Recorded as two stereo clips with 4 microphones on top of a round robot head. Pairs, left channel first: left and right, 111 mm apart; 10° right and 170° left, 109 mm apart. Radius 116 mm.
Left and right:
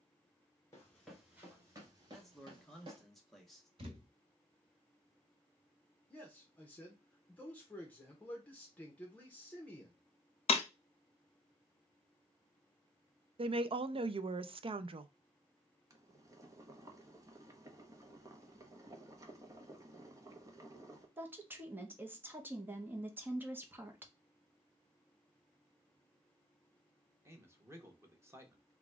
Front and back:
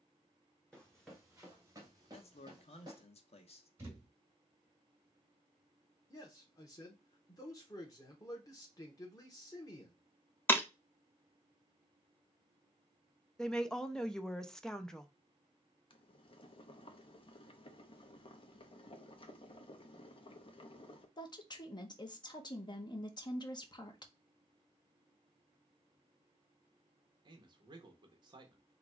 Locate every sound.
0.7 s running footsteps: 65° left, 0.7 m; by 3.0 s 125° right, 1.4 m
2.1 s a man speaking: straight ahead, 1.1 m
3.8 s a thud: 120° right, 2 m
6.1 s a man speaking: 20° left, 1.2 m
10.5 s breaking glass: 60° left, 0.7 m
13.4 s a woman speaking: 90° right, 0.5 m
15.9 s boiling: 35° right, 0.8 m
21.2 s a woman speaking: 25° right, 1.0 m
27.2 s a man speaking: 150° right, 1.4 m